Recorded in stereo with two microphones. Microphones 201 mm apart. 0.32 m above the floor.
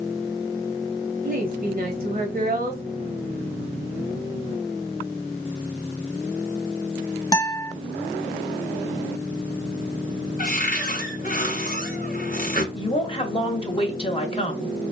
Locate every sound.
1.2 s a woman speaking: 45° right (ahead or behind), 1.9 m
7.3 s a guitar: 20° left (ahead or behind), 0.6 m
10.4 s a cupboard door: 45° left (ahead or behind), 1.2 m
12.8 s a woman speaking: 30° left (ahead or behind), 1.3 m